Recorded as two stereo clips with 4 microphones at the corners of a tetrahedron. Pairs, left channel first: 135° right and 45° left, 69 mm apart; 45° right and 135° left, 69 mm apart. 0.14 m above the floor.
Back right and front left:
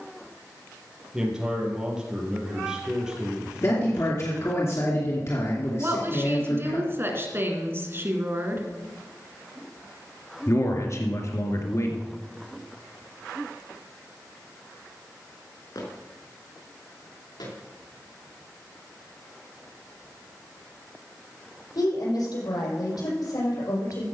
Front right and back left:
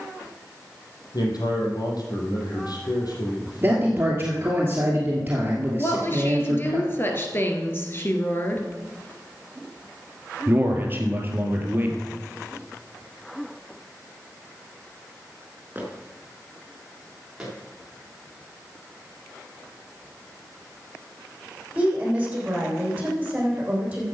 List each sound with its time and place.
1.1 s a man speaking: 35° right, 4 m
3.6 s a man speaking: 170° right, 2.5 m
5.8 s a woman speaking: straight ahead, 2 m
10.5 s a man speaking: 170° right, 2.5 m
15.8 s footsteps: 160° right, 5.5 m; by 17.5 s 145° right, 5.5 m
21.8 s a woman speaking: 150° right, 6 m